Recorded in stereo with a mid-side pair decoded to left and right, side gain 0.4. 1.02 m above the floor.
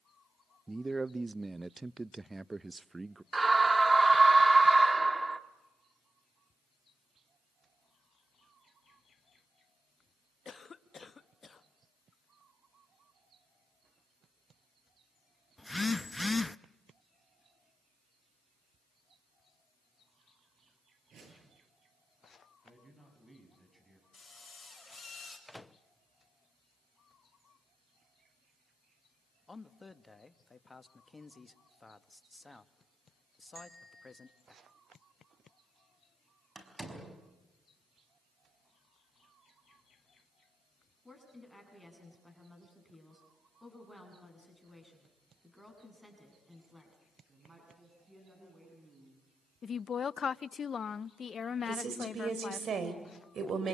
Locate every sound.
0.7 s a man speaking: 20° right, 0.5 m
3.3 s a scream: 25° right, 1.9 m
10.4 s a cough: 45° left, 1.2 m
15.6 s a phone buzzing: 30° left, 0.6 m
21.1 s a whoosh: 55° right, 8.5 m
22.6 s a man speaking: 25° right, 9 m
24.1 s a drill: 35° left, 6.5 m
25.5 s a microwave: 25° left, 0.7 m
29.5 s a man speaking: 30° left, 1.2 m
33.5 s a bell: 15° right, 6.5 m
36.5 s a door slam: 30° right, 5 m
41.0 s a woman speaking: 5° left, 8 m
47.3 s a woman speaking: 30° right, 8.5 m
49.6 s a woman speaking: 50° left, 0.5 m
51.7 s a woman speaking: 60° right, 5 m